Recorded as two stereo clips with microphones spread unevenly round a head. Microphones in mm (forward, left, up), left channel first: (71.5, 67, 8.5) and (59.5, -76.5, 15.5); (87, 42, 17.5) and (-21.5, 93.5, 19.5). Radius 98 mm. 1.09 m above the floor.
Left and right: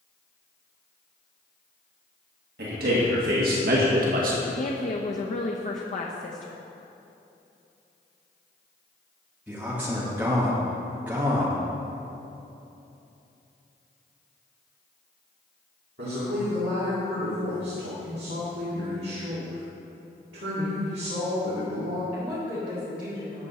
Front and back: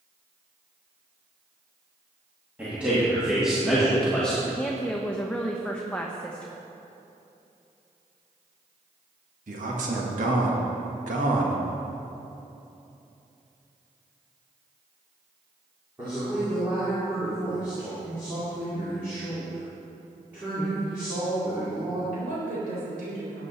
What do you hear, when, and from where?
2.6 s a man speaking: 125° right, 2.5 m; by 4.4 s 110° right, 1.3 m
4.5 s a woman speaking: 55° left, 1.0 m
9.5 s a man speaking: 175° right, 1.7 m
16.0 s a man speaking: 125° right, 2 m
22.1 s a woman speaking: straight behind, 4 m